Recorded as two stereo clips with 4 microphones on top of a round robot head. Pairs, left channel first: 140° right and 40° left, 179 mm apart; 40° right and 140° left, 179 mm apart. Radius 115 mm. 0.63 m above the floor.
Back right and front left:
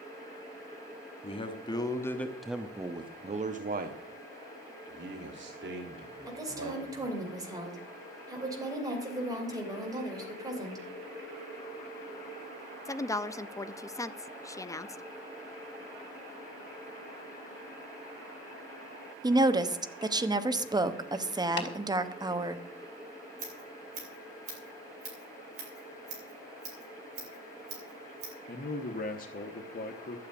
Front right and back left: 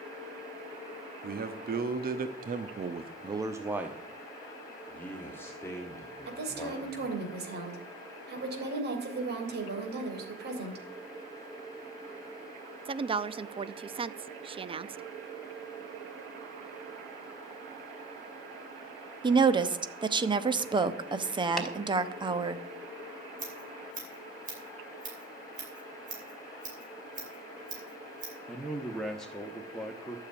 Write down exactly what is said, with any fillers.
We have builded a temple with pillars white. Ye have stayed. At this time a tournament was held, at which many knights of the Round Table and others were present. Seven dollars and forty-two cents, she announced. He noticed that she never spoke of sad and dark hour. I know the rascal, replied her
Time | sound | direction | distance
1.2 | a man speaking | 165° left | 1.3 m
6.3 | a woman speaking | 110° left | 3 m
12.8 | a woman speaking | 165° left | 0.6 m
19.2 | a woman speaking | 95° left | 1.1 m
21.6 | tapping | 130° right | 3 m
23.4 | scissors | 90° left | 8.5 m
28.5 | a man speaking | 125° right | 1.2 m